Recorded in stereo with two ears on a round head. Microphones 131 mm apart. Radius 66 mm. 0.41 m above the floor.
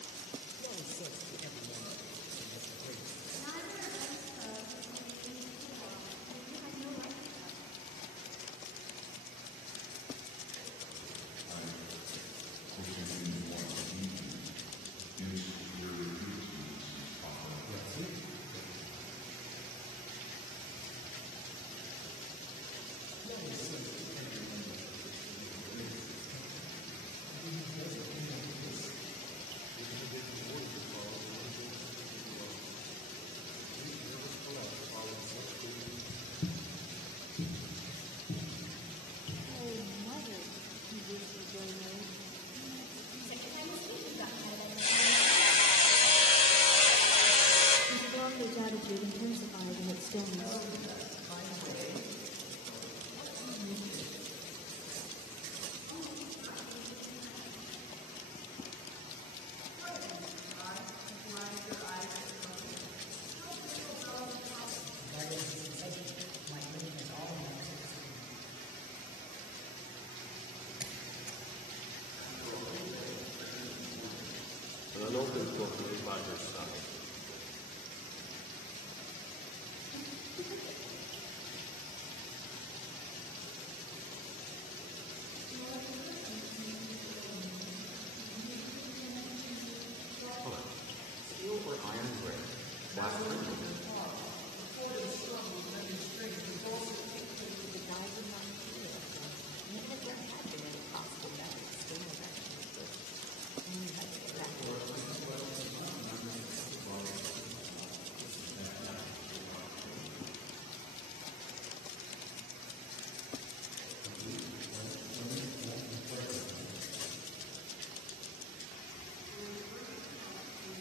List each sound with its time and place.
0.6 s a man speaking: 50° left (ahead or behind), 1.2 m
3.4 s a woman speaking: centre (ahead or behind), 3.5 m
6.5 s a woman speaking: 5° right (ahead or behind), 1.8 m
11.5 s a man speaking: 45° left (ahead or behind), 2.5 m
17.7 s a man speaking: 25° right (ahead or behind), 5 m
23.2 s a man speaking: 50° left (ahead or behind), 2.5 m
29.8 s a man speaking: 40° left (ahead or behind), 1.5 m
35.9 s footsteps: 70° left (ahead or behind), 1.0 m; by 39.3 s 60° left (ahead or behind), 6 m
39.4 s a woman speaking: 5° right (ahead or behind), 0.7 m
43.2 s a woman speaking: 40° left (ahead or behind), 1.9 m
44.8 s hammering: 45° left (ahead or behind), 1.4 m
47.9 s a woman speaking: 30° left (ahead or behind), 0.9 m
50.4 s a woman speaking: 20° left (ahead or behind), 3 m
55.9 s a woman speaking: 75° left (ahead or behind), 3.5 m
59.8 s a woman speaking: 10° left (ahead or behind), 5.5 m
64.8 s a man speaking: 20° right (ahead or behind), 2.5 m
70.8 s a squeak: 5° right (ahead or behind), 1.6 m
72.2 s a man speaking: 70° left (ahead or behind), 5.5 m
74.9 s a man speaking: 20° left (ahead or behind), 1.0 m
79.9 s a giggle: 30° left (ahead or behind), 1.0 m
85.5 s a woman speaking: 60° left (ahead or behind), 5.5 m
90.4 s a man speaking: 15° right (ahead or behind), 1.4 m
92.9 s a woman speaking: 65° left (ahead or behind), 3 m
97.6 s a woman speaking: 35° left (ahead or behind), 1.0 m
104.3 s a man speaking: 70° left (ahead or behind), 3 m
108.2 s a man speaking: 65° left (ahead or behind), 4.5 m
114.0 s a man speaking: 5° right (ahead or behind), 3 m
119.3 s a woman speaking: 10° right (ahead or behind), 4 m